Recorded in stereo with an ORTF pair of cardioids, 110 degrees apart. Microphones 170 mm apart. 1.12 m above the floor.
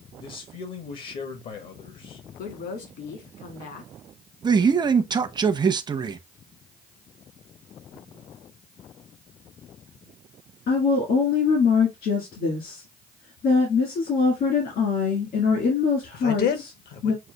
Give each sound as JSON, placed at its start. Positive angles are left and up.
{"t": 0.2, "sound": "a man speaking", "azimuth_deg": 65, "distance_m": 1.1}
{"t": 2.4, "sound": "a woman speaking", "azimuth_deg": 70, "distance_m": 2.0}
{"t": 4.4, "sound": "a man speaking", "azimuth_deg": -25, "distance_m": 0.6}
{"t": 10.7, "sound": "a woman speaking", "azimuth_deg": 65, "distance_m": 1.8}
{"t": 16.1, "sound": "a woman speaking", "azimuth_deg": 65, "distance_m": 1.0}